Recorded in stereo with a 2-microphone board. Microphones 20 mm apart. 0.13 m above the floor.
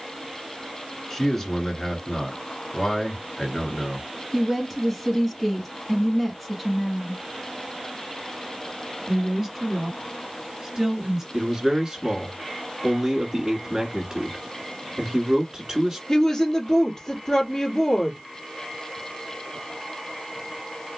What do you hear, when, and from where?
1.1 s a man speaking: 20° left (ahead or behind), 1.6 m
4.3 s a woman speaking: 5° left (ahead or behind), 1.1 m
9.1 s a woman speaking: 30° right (ahead or behind), 1.8 m
11.3 s a man speaking: 30° right (ahead or behind), 1.4 m
16.1 s a woman speaking: 25° left (ahead or behind), 2.0 m